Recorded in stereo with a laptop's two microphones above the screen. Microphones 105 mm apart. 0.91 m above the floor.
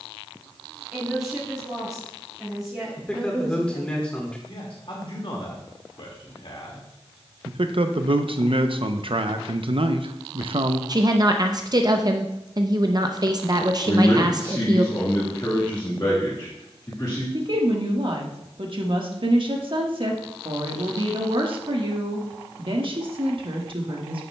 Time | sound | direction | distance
0.9 | a woman speaking | 10° right (ahead or behind) | 4.5 m
3.0 | a man speaking | 10° left (ahead or behind) | 1.2 m
4.5 | a man speaking | 55° left (ahead or behind) | 1.8 m
7.5 | a man speaking | 60° right (ahead or behind) | 0.5 m
10.9 | a woman speaking | 40° right (ahead or behind) | 0.5 m
13.8 | a man speaking | 35° left (ahead or behind) | 1.7 m
17.3 | a woman speaking | 55° right (ahead or behind) | 1.3 m